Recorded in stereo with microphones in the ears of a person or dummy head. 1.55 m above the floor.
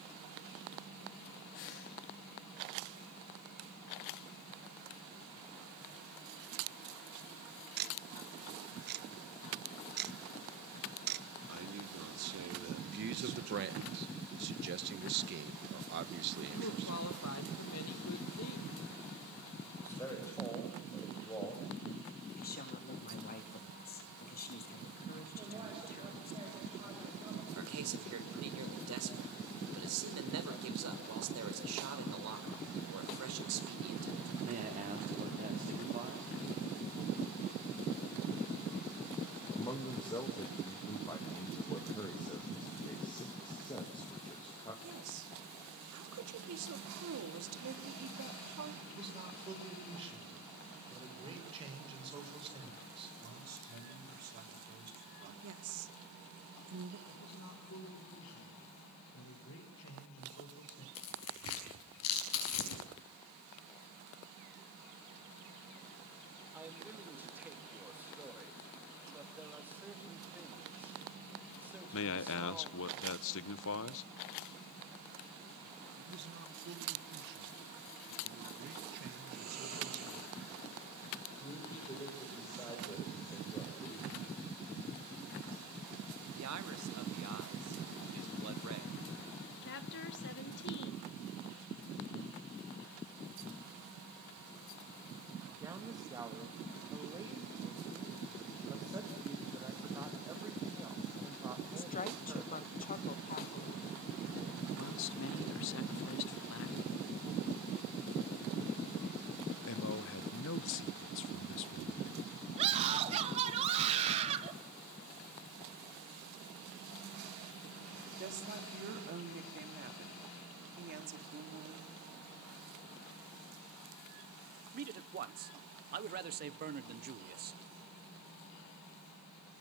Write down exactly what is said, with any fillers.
Of the brand suggesting this scheme are obviously interesting. Qualified for many good things. Very tall, very tall. You shall not let my wife relax, because she is encouraged to do Our case appeared pretty nearly desperate, but a seaman never gives up whilst there is a shot in the locker or a fresh expedient. May I ask what that signifies? Among themselves, they conclude by means of what Curry says. Yes. How could you be so cruel as to make me eat that part? It was not fully appreciated, but a great change in social standards. Once tending or sacrificed. Yes. It was not fully appreciated, but a great change in social standards. I am willing to take your story, but there are certain things. May I ask what that signifies? The iris of the eyes is blood red. Chapter seventeen. Down this gallery, a lady of such beauty that I forgot everything else and thought striped chipmunk chuckled happily. Honest men are sacrificed for lack. M O had no secrets from this woman. No! Don't let on! Guess not your own nickname happened, he answered gloomily. Read it at once. I would rather say Bernard than Julius.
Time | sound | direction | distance
1.5 | breathing | 50° left (ahead or behind) | 1.3 m
7.8 | ticking | 45° right (ahead or behind) | 0.5 m
11.5 | a man speaking | 80° right | 3 m
12.8 | a man speaking | 50° right (ahead or behind) | 1.4 m
16.5 | a woman speaking | 80° left | 2.5 m
19.8 | a man speaking | 15° left (ahead or behind) | 7 m
22.4 | a woman speaking | 45° left (ahead or behind) | 3 m
25.4 | a woman speaking | 25° right (ahead or behind) | 7 m
27.5 | a man speaking | 80° right | 5.5 m
34.4 | a man speaking | 45° right (ahead or behind) | 2.5 m
39.5 | a man speaking | 20° left (ahead or behind) | 2 m
44.8 | a woman speaking | 85° right | 3.5 m
48.8 | a man speaking | 25° right (ahead or behind) | 7 m
53.2 | a man speaking | 55° right (ahead or behind) | 8.5 m
55.4 | a woman speaking | 75° right (ahead or behind) | 1.8 m
57.1 | a man speaking | 70° left (ahead or behind) | 5.5 m
61.0 | tearing paper | 80° left | 6 m
66.5 | a man speaking | 10° right (ahead or behind) | 3 m
71.9 | a man speaking | 70° left (ahead or behind) | 1.0 m
76.0 | a man speaking | 50° right (ahead or behind) | 1.6 m
79.3 | snoring | 50° right (ahead or behind) | 7 m
81.4 | a woman speaking | 20° left (ahead or behind) | 6 m
86.3 | a man speaking | 80° right | 1.6 m
89.6 | a woman speaking | 60° left (ahead or behind) | 1.9 m
95.6 | a man speaking | 20° right (ahead or behind) | 1.8 m
101.8 | a woman speaking | 40° left (ahead or behind) | 1.1 m
104.8 | a man speaking | 65° left (ahead or behind) | 0.7 m
109.7 | a man speaking | 60° left (ahead or behind) | 0.7 m
112.6 | a scream | 30° right (ahead or behind) | 1.8 m
118.2 | a woman speaking | 55° right (ahead or behind) | 3.5 m
124.7 | a man speaking | 50° right (ahead or behind) | 1.2 m